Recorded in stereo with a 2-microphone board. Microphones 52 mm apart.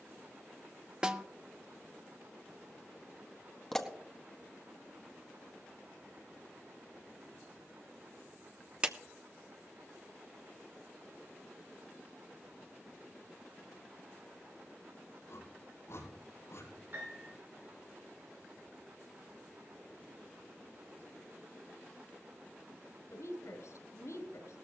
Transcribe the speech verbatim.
Me first. Me first.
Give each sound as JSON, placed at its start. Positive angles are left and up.
{"t": 1.0, "sound": "a snare drum", "side_deg": -15, "distance_m": 0.7}
{"t": 3.7, "sound": "a pop", "side_deg": 5, "distance_m": 1.4}
{"t": 8.8, "sound": "a clap", "side_deg": -20, "distance_m": 0.9}
{"t": 15.3, "sound": "a whoosh", "side_deg": 60, "distance_m": 6.0}
{"t": 16.9, "sound": "a piano", "side_deg": -45, "distance_m": 9.0}
{"t": 23.1, "sound": "a woman speaking", "side_deg": 75, "distance_m": 5.0}